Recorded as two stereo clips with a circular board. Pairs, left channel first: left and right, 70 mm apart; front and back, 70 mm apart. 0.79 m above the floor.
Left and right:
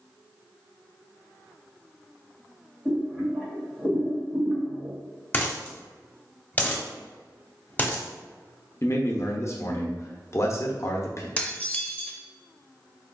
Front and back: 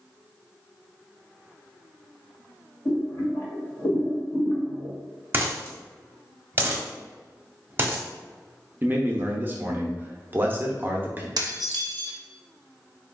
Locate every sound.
2.9 s boiling: 5° right, 1.5 m
5.3 s a dropped coin: 140° left, 0.7 m
8.8 s a man speaking: 125° left, 0.6 m
11.4 s dishes clattering: 160° left, 0.5 m